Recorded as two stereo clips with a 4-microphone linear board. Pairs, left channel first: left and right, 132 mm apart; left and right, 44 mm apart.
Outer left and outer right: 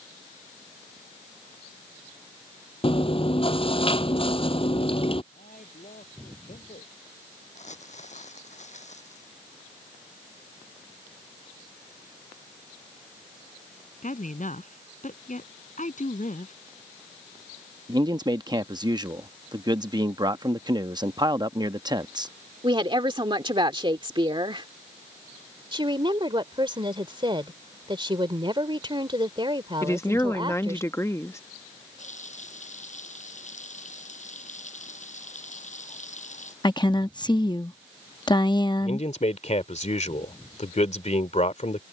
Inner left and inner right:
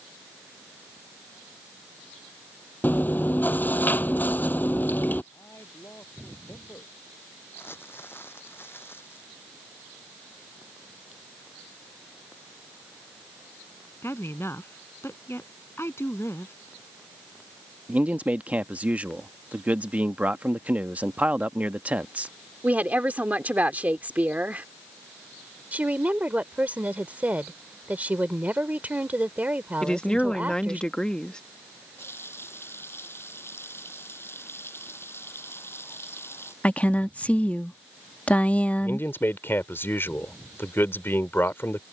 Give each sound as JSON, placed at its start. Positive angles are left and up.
{"t": 2.8, "sound": "chewing", "side_deg": 40}
{"t": 5.3, "sound": "a man speaking", "side_deg": 75}
{"t": 7.5, "sound": "crumpling", "side_deg": 60}
{"t": 14.0, "sound": "a woman speaking", "side_deg": 70}
{"t": 17.9, "sound": "a man speaking", "side_deg": -30}
{"t": 22.6, "sound": "a woman speaking", "side_deg": -35}
{"t": 25.7, "sound": "a woman speaking", "side_deg": -35}
{"t": 29.8, "sound": "a woman speaking", "side_deg": 20}
{"t": 32.0, "sound": "a running tap", "side_deg": 60}
{"t": 36.6, "sound": "a woman speaking", "side_deg": 30}
{"t": 38.8, "sound": "a man speaking", "side_deg": 55}